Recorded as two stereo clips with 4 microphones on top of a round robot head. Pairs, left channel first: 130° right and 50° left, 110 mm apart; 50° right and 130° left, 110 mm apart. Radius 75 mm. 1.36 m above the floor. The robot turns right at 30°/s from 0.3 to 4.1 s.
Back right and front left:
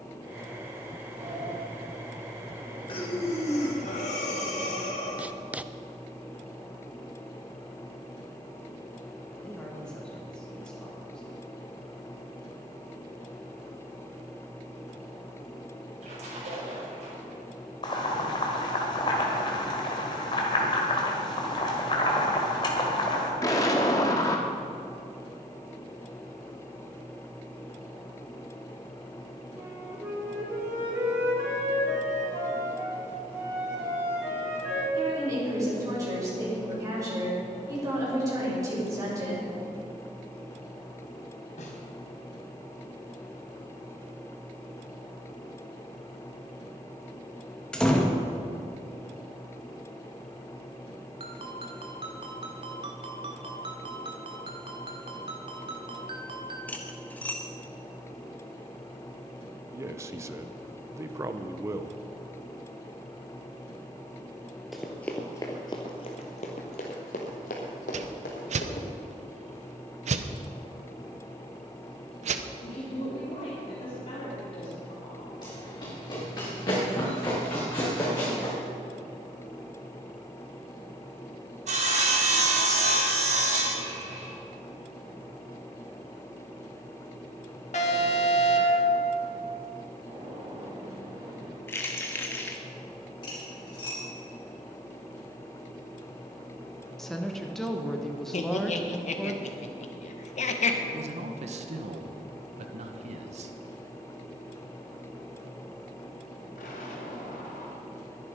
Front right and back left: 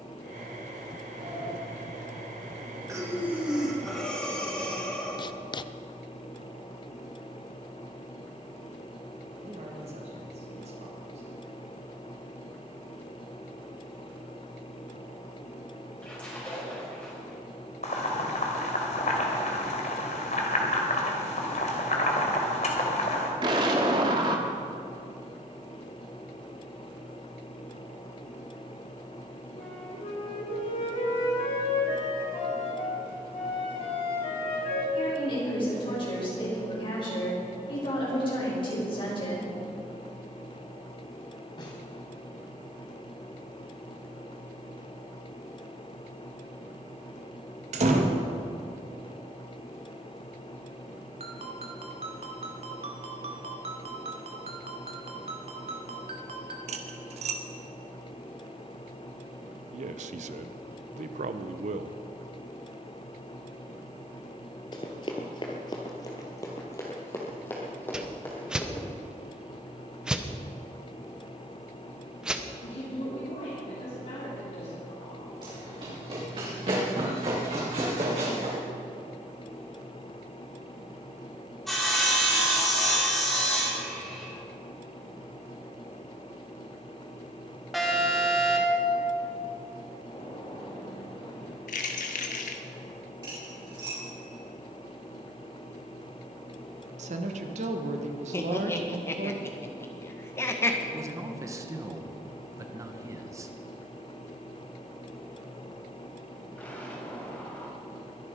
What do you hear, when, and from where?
1.2 s a sliding door: 75° left, 5 m; by 1.5 s 85° left, 5 m
2.9 s breathing: 170° right, 3 m; by 5.4 s 135° right, 3 m
5.2 s writing: 20° right, 0.6 m
9.4 s a man speaking: 150° left, 2.5 m
16.0 s a splash: 25° left, 6 m
17.8 s boiling: 80° right, 1.8 m
23.4 s an explosion: 175° left, 1.2 m
29.6 s a flute: 15° right, 4 m
34.9 s a woman speaking: 10° right, 7 m
41.6 s a snare drum: 105° right, 3 m
47.7 s a door slam: 150° left, 1.6 m
51.2 s a ringtone: 95° left, 1.4 m
56.7 s cutlery clinking: 155° left, 1.0 m
59.7 s a man speaking: 120° left, 0.8 m
64.7 s running footsteps: 35° right, 1.5 m; by 68.9 s 130° right, 3.5 m
67.9 s a whoosh: 45° left, 0.9 m
72.6 s a woman speaking: 85° right, 3.5 m
75.4 s running footsteps: 175° left, 6.5 m; by 78.6 s 160° left, 5.5 m
81.7 s sawing: 35° left, 3.5 m
87.7 s an alarm: 145° right, 3 m
90.1 s a gunshot: 5° right, 2.5 m
91.7 s keys jangling: 60° right, 1.2 m
93.2 s cutlery clinking: straight behind, 5 m
97.0 s a woman speaking: 145° left, 1.3 m
98.3 s laughter: 120° right, 1.7 m
100.9 s a man speaking: 65° left, 1.4 m
106.6 s an explosion: 130° right, 3 m